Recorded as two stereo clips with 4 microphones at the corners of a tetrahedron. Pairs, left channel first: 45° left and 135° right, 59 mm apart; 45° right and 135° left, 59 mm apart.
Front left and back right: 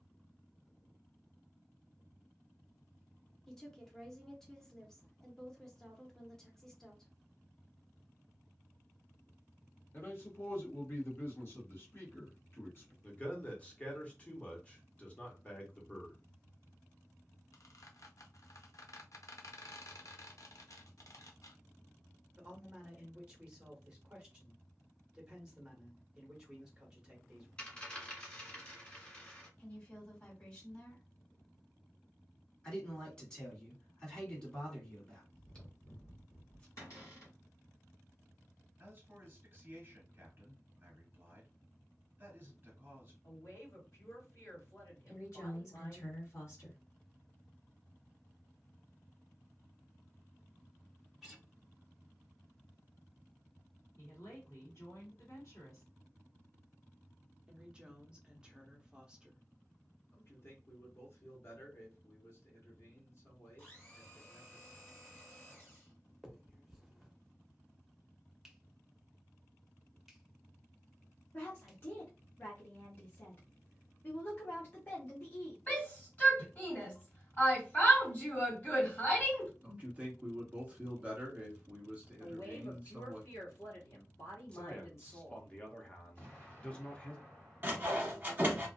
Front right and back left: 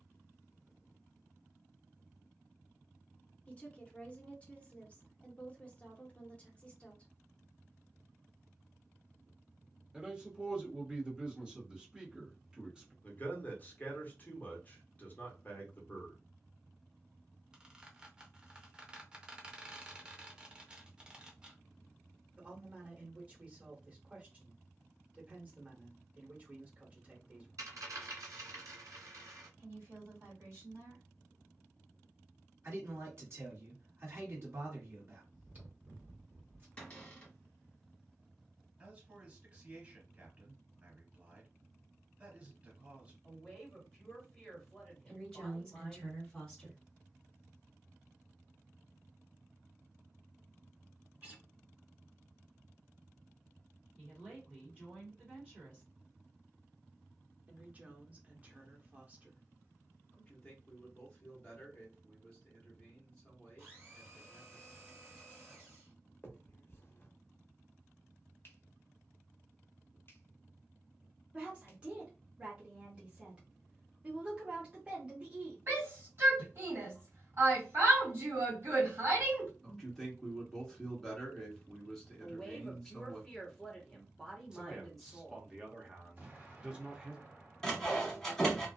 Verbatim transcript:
He took it, raising it to his lips, and both were startled when the taxi stopped. And I suppose it will be the business of the speaker to explain. The gun that scatters too much does not bag the bird. On the manner in which we solve this question depends the manner in which we must cogitate these. Can you feel the vibration there? I didn't like to tell you. I've hated to bother you about. As for asphyxiation, Captain, I replied, that isn't a cause. A wave of pure fear flooded him. Henry Jones and Turner Foster. He had lately joined the Venturists. Henry Jones and Turner Foster. Don't you think we would both feel better if we was to intervene in some way? Perhaps I did, Raggedy Andy said. We will look around the bend in the eaves. Mister Penis, I found you a good hiding. Don't you think we would both feel better if we was to intervene? A wave of pure somewhat? fear flooded him, body, mind, and soul. On the other hand, does not hesitate.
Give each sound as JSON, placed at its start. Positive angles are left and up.
{"t": 3.5, "sound": "a woman speaking", "azimuth_deg": -30, "distance_m": 0.8}
{"t": 9.9, "sound": "a man speaking", "azimuth_deg": 65, "distance_m": 1.3}
{"t": 13.0, "sound": "a man speaking", "azimuth_deg": -10, "distance_m": 1.0}
{"t": 17.5, "sound": "a squeak", "azimuth_deg": 65, "distance_m": 0.5}
{"t": 22.4, "sound": "a man speaking", "azimuth_deg": 165, "distance_m": 1.2}
{"t": 27.6, "sound": "a dropped coin", "azimuth_deg": 115, "distance_m": 1.6}
{"t": 29.6, "sound": "a woman speaking", "azimuth_deg": 110, "distance_m": 1.8}
{"t": 32.6, "sound": "a man speaking", "azimuth_deg": 120, "distance_m": 1.7}
{"t": 35.3, "sound": "chewing", "azimuth_deg": 105, "distance_m": 1.2}
{"t": 36.8, "sound": "a cupboard door", "azimuth_deg": 20, "distance_m": 1.6}
{"t": 38.8, "sound": "a man speaking", "azimuth_deg": -165, "distance_m": 1.5}
{"t": 43.2, "sound": "a woman speaking", "azimuth_deg": 45, "distance_m": 2.0}
{"t": 45.1, "sound": "a woman speaking", "azimuth_deg": 45, "distance_m": 2.0}
{"t": 51.2, "sound": "a guitar", "azimuth_deg": 145, "distance_m": 1.5}
{"t": 54.0, "sound": "a woman speaking", "azimuth_deg": 65, "distance_m": 1.8}
{"t": 57.5, "sound": "a woman speaking", "azimuth_deg": 165, "distance_m": 0.8}
{"t": 60.1, "sound": "a man speaking", "azimuth_deg": 25, "distance_m": 1.2}
{"t": 63.6, "sound": "a blender", "azimuth_deg": 90, "distance_m": 1.8}
{"t": 66.2, "sound": "a finger snap", "azimuth_deg": -50, "distance_m": 0.7}
{"t": 71.3, "sound": "a woman speaking", "azimuth_deg": 75, "distance_m": 0.8}
{"t": 75.7, "sound": "a shout", "azimuth_deg": 105, "distance_m": 1.8}
{"t": 79.6, "sound": "a man speaking", "azimuth_deg": -125, "distance_m": 1.3}
{"t": 82.2, "sound": "a woman speaking", "azimuth_deg": 40, "distance_m": 1.3}
{"t": 84.5, "sound": "a man speaking", "azimuth_deg": 85, "distance_m": 0.7}
{"t": 86.2, "sound": "an explosion", "azimuth_deg": 90, "distance_m": 1.2}
{"t": 87.6, "sound": "sawing", "azimuth_deg": -120, "distance_m": 1.0}